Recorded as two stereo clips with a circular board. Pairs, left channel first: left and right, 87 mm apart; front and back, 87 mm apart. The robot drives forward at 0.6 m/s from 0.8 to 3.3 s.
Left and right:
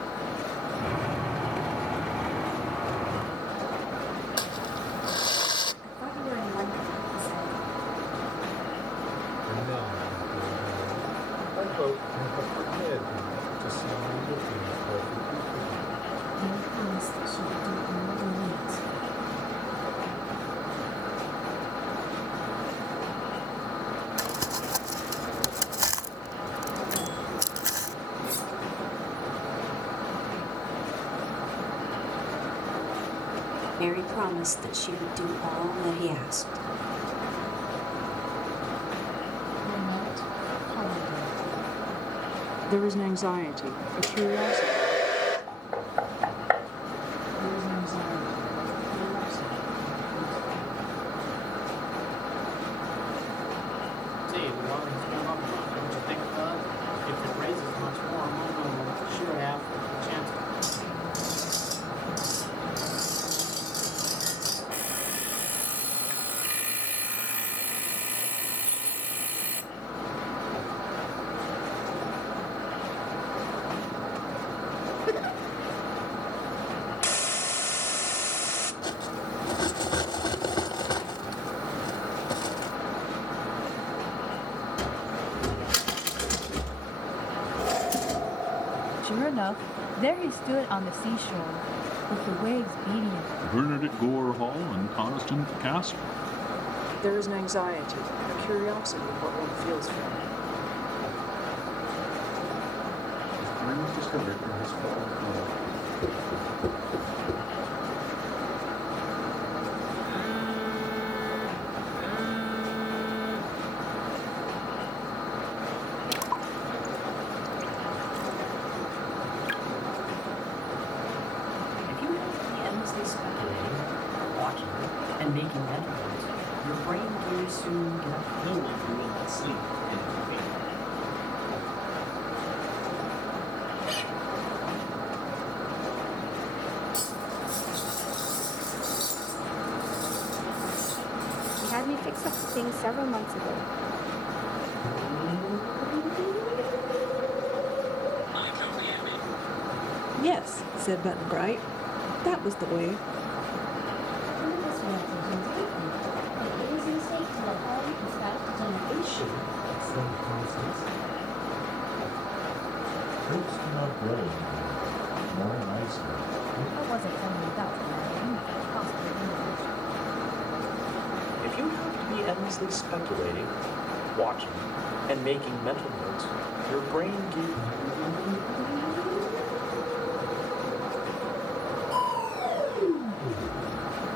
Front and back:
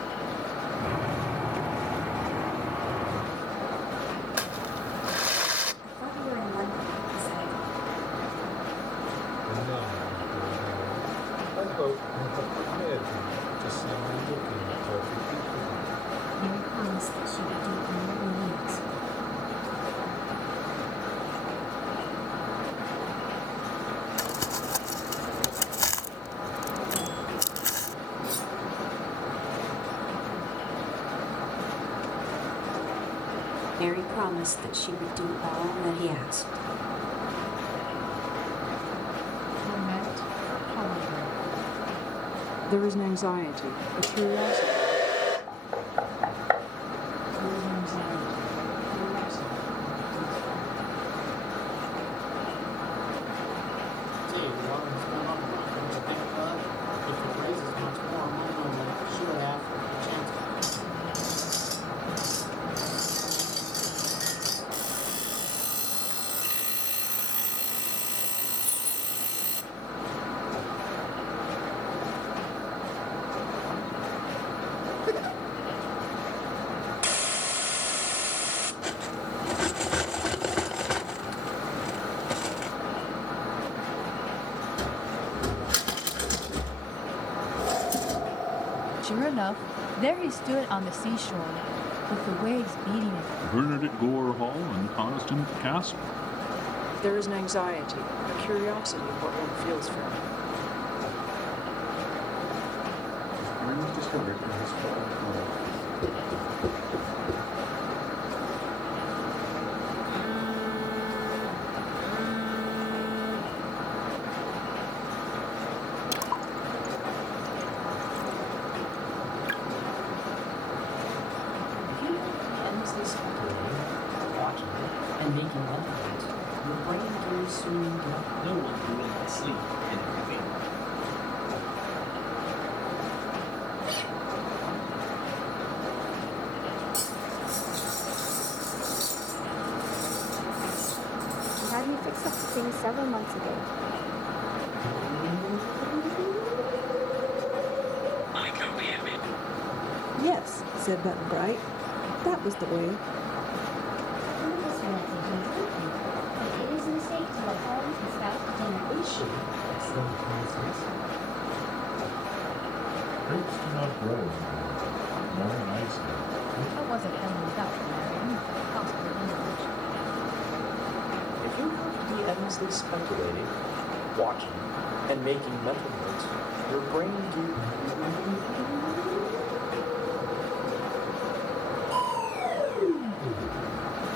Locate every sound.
4.4 s crumpling: 110° left, 0.5 m
5.8 s a woman speaking: 160° left, 8.5 m
9.5 s a man speaking: 140° right, 1.7 m
16.4 s a woman speaking: 120° left, 4.5 m
24.2 s crumpling: 45° right, 0.6 m
26.9 s a microwave: 110° left, 3 m
28.2 s cutlery clinking: 155° right, 4.5 m
33.8 s a woman speaking: 120° right, 1.4 m
39.6 s a woman speaking: 120° left, 3 m
42.7 s a woman speaking: 25° right, 0.7 m
44.0 s a hair dryer: 170° left, 7 m
45.5 s knocking: 140° right, 1.7 m
47.3 s a woman speaking: 165° left, 8.5 m
54.3 s a man speaking: 165° right, 4 m
60.6 s a clink: 135° left, 4.5 m
64.7 s an alarm clock: 160° right, 1.3 m
68.6 s keys jangling: 165° right, 0.9 m
75.1 s a giggle: 160° left, 2 m
77.0 s a hiss: 135° left, 1.1 m
78.8 s cutlery clinking: 100° left, 0.6 m
84.8 s a cupboard door: 165° left, 7 m
87.6 s an explosion: 170° right, 6.5 m
89.0 s a woman speaking: 80° left, 0.6 m
93.4 s a man speaking: 40° left, 0.6 m
97.0 s a woman speaking: 95° right, 0.8 m
103.4 s a man speaking: 170° left, 7 m
105.7 s writing: 160° left, 6 m
110.0 s a phone buzzing: 160° left, 1.7 m
116.1 s a splash: 175° right, 1.3 m
121.9 s a woman speaking: 160° right, 4.5 m
128.4 s a man speaking: 140° left, 7.5 m
133.8 s a guitar: 175° right, 4 m
136.9 s cutlery clinking: 125° left, 5.5 m
141.6 s a woman speaking: 170° left, 0.7 m
144.8 s a whoosh: 140° left, 0.8 m
148.3 s whispering: 105° left, 1.8 m
150.2 s a woman speaking: 170° left, 1.0 m
154.4 s a woman speaking: 130° left, 3 m
158.9 s a woman speaking: 160° right, 2.5 m
163.3 s a man speaking: 130° left, 2.5 m
166.8 s a woman speaking: 110° left, 0.7 m
171.4 s a woman speaking: 170° left, 2 m
177.6 s a whoosh: 170° right, 2.5 m
181.9 s crushing: 115° left, 4 m